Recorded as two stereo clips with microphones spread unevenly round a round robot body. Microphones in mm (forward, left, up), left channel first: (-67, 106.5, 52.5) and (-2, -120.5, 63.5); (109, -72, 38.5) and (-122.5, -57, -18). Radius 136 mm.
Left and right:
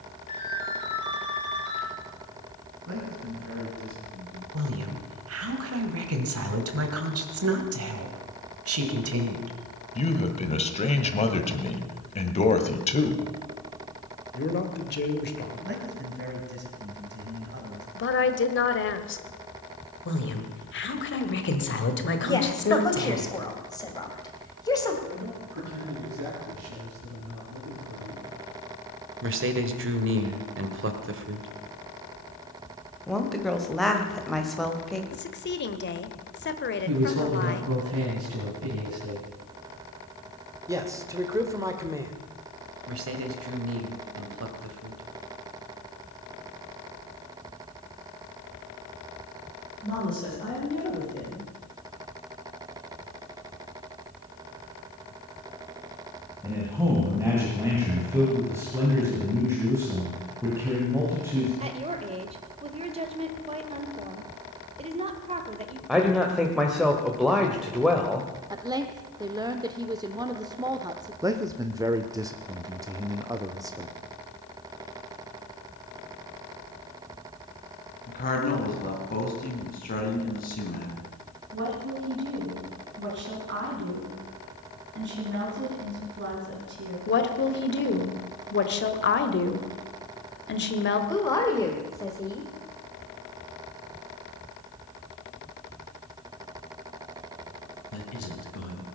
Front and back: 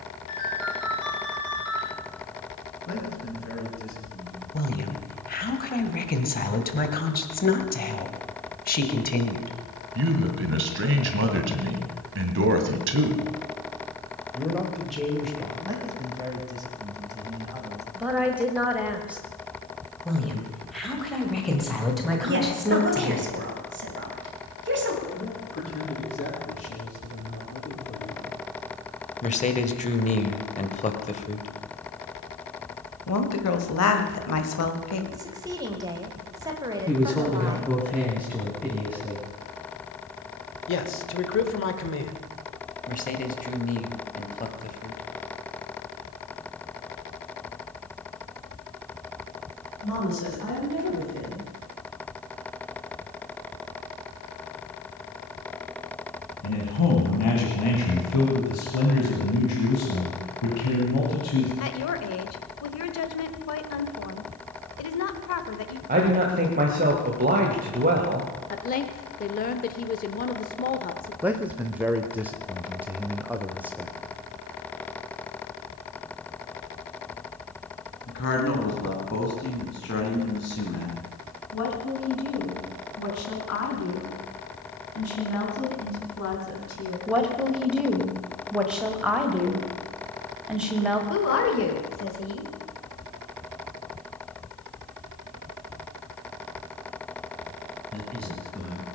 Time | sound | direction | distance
0.3 | a ringtone | 40° left | 3.5 m
2.9 | a man speaking | 35° right | 5 m
4.5 | a woman speaking | 60° right | 2 m
9.9 | a man speaking | 165° left | 1.8 m
14.3 | a man speaking | 100° left | 1.8 m
15.7 | a man speaking | 115° right | 3 m
17.9 | a woman speaking | 100° left | 1.5 m
20.1 | a woman speaking | 100° left | 2 m
22.2 | a woman speaking | 175° left | 2.5 m
25.1 | a man speaking | 45° right | 6.5 m
29.2 | a man speaking | 70° right | 1.8 m
33.1 | a woman speaking | 20° left | 1.7 m
35.1 | a woman speaking | 120° left | 1.3 m
36.9 | a man speaking | 95° right | 3 m
40.7 | a man speaking | straight ahead | 1.4 m
42.9 | a man speaking | 65° right | 2 m
49.8 | a woman speaking | 35° left | 7 m
56.4 | a man speaking | 5° left | 2.5 m
61.6 | a woman speaking | 10° right | 1.4 m
65.9 | a man speaking | 165° right | 1.6 m
68.5 | a woman speaking | 20° right | 0.9 m
71.2 | a man speaking | 140° right | 0.9 m
78.1 | a man speaking | 50° left | 3.5 m
81.5 | a woman speaking | 30° right | 4 m
87.1 | a woman speaking | 105° left | 1.7 m
91.1 | a woman speaking | 35° left | 1.5 m
97.9 | a man speaking | 85° left | 3 m